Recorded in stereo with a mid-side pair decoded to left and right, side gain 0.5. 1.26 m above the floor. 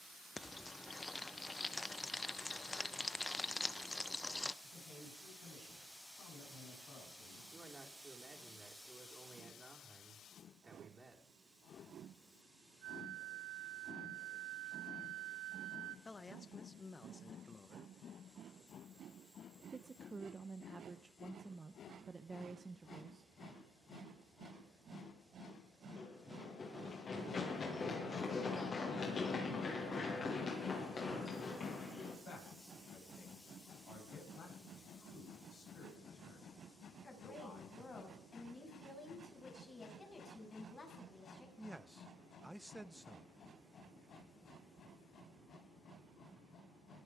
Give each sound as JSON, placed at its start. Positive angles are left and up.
{"t": 0.4, "sound": "frying", "azimuth_deg": 15, "distance_m": 0.7}
{"t": 4.6, "sound": "a man speaking", "azimuth_deg": 70, "distance_m": 9.0}
{"t": 7.5, "sound": "a man speaking", "azimuth_deg": -20, "distance_m": 3.5}
{"t": 12.8, "sound": "a flute", "azimuth_deg": -70, "distance_m": 1.2}
{"t": 16.1, "sound": "a man speaking", "azimuth_deg": 25, "distance_m": 1.2}
{"t": 19.7, "sound": "a woman speaking", "azimuth_deg": -25, "distance_m": 0.6}
{"t": 26.0, "sound": "running footsteps", "azimuth_deg": 45, "distance_m": 8.5}
{"t": 32.2, "sound": "a man speaking", "azimuth_deg": 65, "distance_m": 9.0}
{"t": 37.0, "sound": "a woman speaking", "azimuth_deg": 30, "distance_m": 7.0}
{"t": 41.6, "sound": "a man speaking", "azimuth_deg": -5, "distance_m": 0.9}